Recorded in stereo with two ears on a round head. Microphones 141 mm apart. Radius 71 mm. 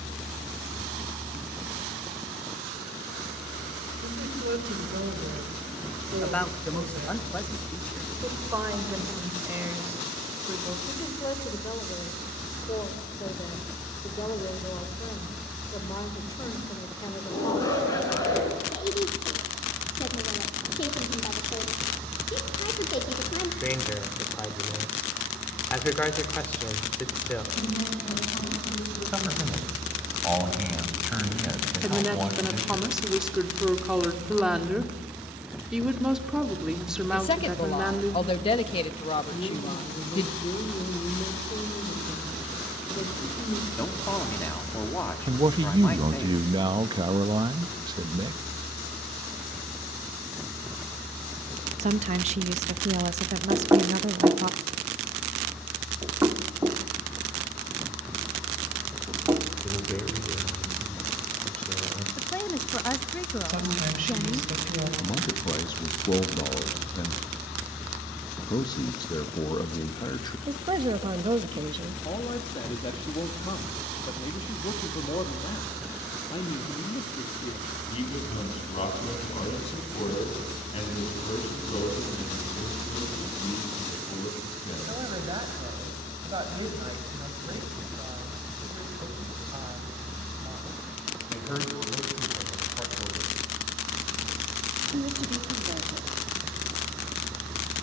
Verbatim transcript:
About the most unpleasant feature. It's fine, gentlemen. Heirs. People. This is fled to the Delaware. For, so then, the Delawares are our friends. But mine returned from the Canada Hall. It is true, said Marilla, shaking him by the shoulder. This tries to take into time. Stranger, replied Renee. As regards your question, sit still. Summer finished. All hands turned in to Had Minette been a Thomas, whiskered fur-collared philander, he would most probably have surmounted the second that manly... although dedicated to Robert Schumann, did... Don't follow me now, or watch. And what are you going to do now, Caroline? Said Nick. Sometimes she used to feel as if it must be another one thought. The plan is for us three girls. Jenny. The market price was twelve dollars and the proceeds, therefore, of the entire trip. With pleasure upon those occasions. All I've said is that she won't come, but maybe she's looking for more than that. I need to be mistress here. He becomes Rockland's ardent supporter, and his person goes in an influence to lead to the foolishest dinner. However, that day, about midnight, in a great surprise, the great coach's eyes smiled. They heard the closing of the front door. He was to be presented.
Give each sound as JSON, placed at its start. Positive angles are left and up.
{"t": 4.0, "sound": "a woman speaking", "side_deg": -75, "distance_m": 4.0}
{"t": 6.2, "sound": "a man speaking", "side_deg": 10, "distance_m": 1.1}
{"t": 8.2, "sound": "a woman speaking", "side_deg": -15, "distance_m": 3.0}
{"t": 10.9, "sound": "a woman speaking", "side_deg": 25, "distance_m": 2.5}
{"t": 17.2, "sound": "a shout", "side_deg": 20, "distance_m": 10.0}
{"t": 18.7, "sound": "a woman speaking", "side_deg": 30, "distance_m": 1.9}
{"t": 23.6, "sound": "a man speaking", "side_deg": 10, "distance_m": 2.0}
{"t": 27.6, "sound": "a woman speaking", "side_deg": 40, "distance_m": 7.5}
{"t": 29.1, "sound": "a man speaking", "side_deg": -5, "distance_m": 4.0}
{"t": 31.8, "sound": "a woman speaking", "side_deg": -5, "distance_m": 1.8}
{"t": 37.1, "sound": "a woman speaking", "side_deg": 35, "distance_m": 1.1}
{"t": 39.3, "sound": "a woman speaking", "side_deg": 30, "distance_m": 3.0}
{"t": 43.8, "sound": "a man speaking", "side_deg": 15, "distance_m": 2.0}
{"t": 45.3, "sound": "a man speaking", "side_deg": -25, "distance_m": 0.6}
{"t": 51.8, "sound": "a woman speaking", "side_deg": -45, "distance_m": 0.6}
{"t": 53.5, "sound": "knocking", "side_deg": -15, "distance_m": 1.0}
{"t": 59.6, "sound": "a man speaking", "side_deg": 10, "distance_m": 3.0}
{"t": 62.2, "sound": "a woman speaking", "side_deg": 15, "distance_m": 0.8}
{"t": 63.5, "sound": "a woman speaking", "side_deg": -55, "distance_m": 4.0}
{"t": 65.0, "sound": "a man speaking", "side_deg": 25, "distance_m": 1.3}
{"t": 70.5, "sound": "a woman speaking", "side_deg": -30, "distance_m": 1.2}
{"t": 72.0, "sound": "a man speaking", "side_deg": 30, "distance_m": 1.6}
{"t": 77.9, "sound": "a man speaking", "side_deg": 35, "distance_m": 6.0}
{"t": 84.9, "sound": "a woman speaking", "side_deg": -30, "distance_m": 4.0}
{"t": 91.3, "sound": "a man speaking", "side_deg": 10, "distance_m": 5.5}
{"t": 94.9, "sound": "a woman speaking", "side_deg": -40, "distance_m": 2.0}